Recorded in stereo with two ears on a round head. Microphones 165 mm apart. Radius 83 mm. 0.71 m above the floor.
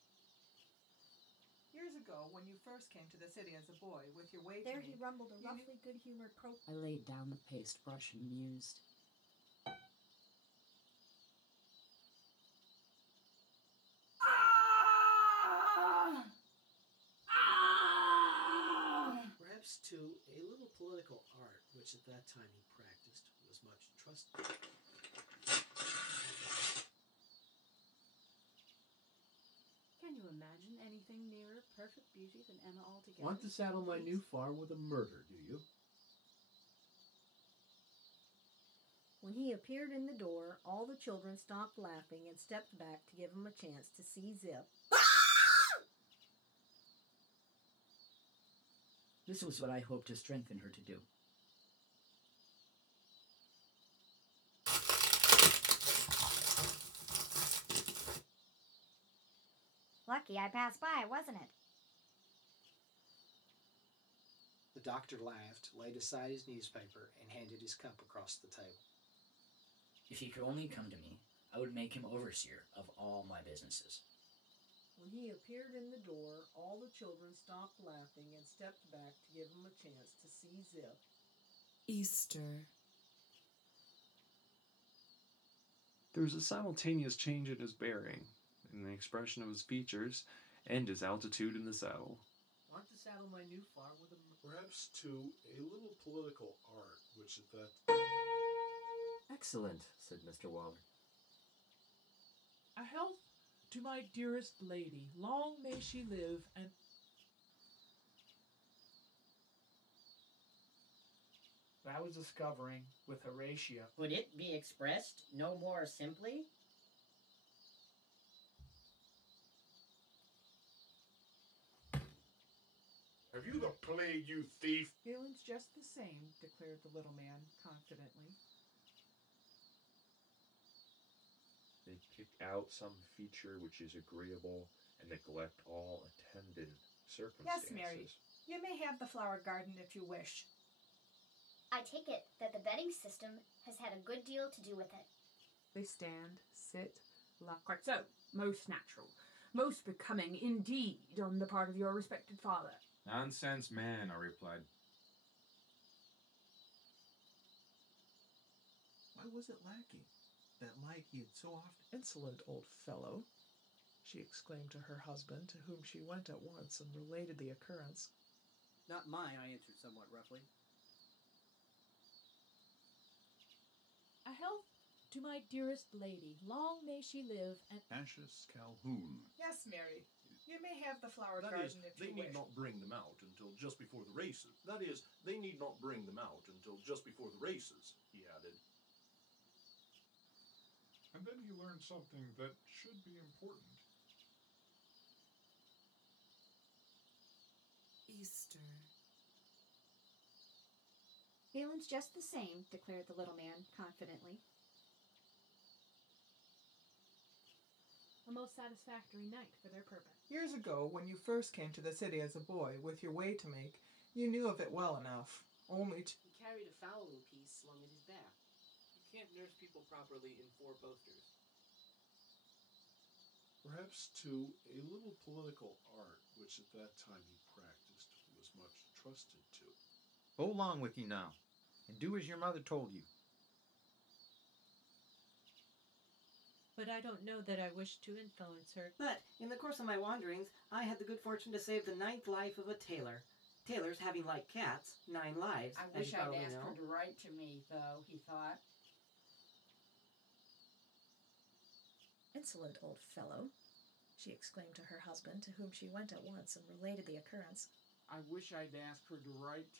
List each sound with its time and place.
1.7 s a woman speaking: 5° right (ahead or behind), 1.5 m
4.6 s a woman speaking: 15° right (ahead or behind), 1.4 m
6.7 s a woman speaking: 25° left (ahead or behind), 0.6 m
9.7 s a piano: 30° right (ahead or behind), 0.5 m
14.2 s a scream: 25° right (ahead or behind), 1.2 m
19.4 s a man speaking: 50° right (ahead or behind), 1.7 m
24.3 s tearing paper: 25° left (ahead or behind), 0.8 m
30.0 s a woman speaking: 15° right (ahead or behind), 1.6 m
33.2 s a man speaking: 30° right (ahead or behind), 1.1 m
39.2 s a woman speaking: 10° right (ahead or behind), 0.6 m
44.9 s a scream: 30° right (ahead or behind), 1.3 m
49.3 s a man speaking: 5° right (ahead or behind), 0.6 m
54.7 s a crack: 25° right (ahead or behind), 0.7 m
60.1 s a woman speaking: 5° right (ahead or behind), 0.6 m
64.8 s a man speaking: 5° right (ahead or behind), 1.1 m
70.1 s a man speaking: 45° right (ahead or behind), 1.6 m
75.0 s a woman speaking: 25° right (ahead or behind), 1.5 m
81.9 s a woman speaking: 30° left (ahead or behind), 0.6 m
86.1 s a man speaking: 10° left (ahead or behind), 0.8 m
92.7 s a man speaking: 55° right (ahead or behind), 1.4 m
94.4 s a man speaking: 15° left (ahead or behind), 1.4 m
97.9 s a piano: 15° left (ahead or behind), 0.9 m
99.3 s a man speaking: 25° left (ahead or behind), 0.7 m
102.8 s a woman speaking: 25° right (ahead or behind), 0.8 m
105.7 s a pop: 10° left (ahead or behind), 1.8 m
111.8 s a man speaking: 20° left (ahead or behind), 1.3 m
114.0 s a man speaking: 55° right (ahead or behind), 1.5 m
118.6 s a thud: 10° left (ahead or behind), 0.5 m
123.3 s a man speaking: 45° right (ahead or behind), 1.6 m
125.0 s a woman speaking: 10° right (ahead or behind), 0.7 m
131.9 s a man speaking: 20° right (ahead or behind), 1.2 m
137.4 s a woman speaking: 5° right (ahead or behind), 1.0 m
141.7 s a woman speaking: 5° right (ahead or behind), 1.4 m
145.8 s a woman speaking: 15° left (ahead or behind), 0.5 m
147.7 s a woman speaking: 25° right (ahead or behind), 0.7 m
153.1 s a man speaking: 10° left (ahead or behind), 1.1 m
159.2 s a man speaking: 30° right (ahead or behind), 1.0 m
161.9 s a woman speaking: 5° left (ahead or behind), 0.5 m
168.9 s a man speaking: 25° left (ahead or behind), 0.6 m
174.2 s a woman speaking: 30° left (ahead or behind), 0.5 m
177.9 s a man speaking: 20° right (ahead or behind), 0.8 m
179.4 s a woman speaking: 40° right (ahead or behind), 1.4 m
181.4 s a man speaking: 50° right (ahead or behind), 0.9 m
184.6 s a man speaking: 20° right (ahead or behind), 1.4 m
191.1 s a man speaking: 60° right (ahead or behind), 1.4 m
198.1 s a woman speaking: 55° right (ahead or behind), 1.2 m
201.5 s a woman speaking: 30° right (ahead or behind), 1.0 m
208.3 s a woman speaking: 25° right (ahead or behind), 0.6 m
210.3 s a woman speaking: 20° right (ahead or behind), 0.9 m
216.2 s a woman speaking: centre (ahead or behind), 1.4 m
218.9 s a man speaking: 35° right (ahead or behind), 1.6 m
223.6 s a man speaking: centre (ahead or behind), 1.1 m
230.4 s a man speaking: 5° right (ahead or behind), 0.6 m
236.8 s a woman speaking: 35° right (ahead or behind), 0.6 m
239.0 s a man speaking: 25° left (ahead or behind), 1.6 m
245.8 s a woman speaking: 40° left (ahead or behind), 1.4 m
252.3 s a woman speaking: 55° right (ahead or behind), 0.7 m
258.1 s a woman speaking: 15° left (ahead or behind), 1.0 m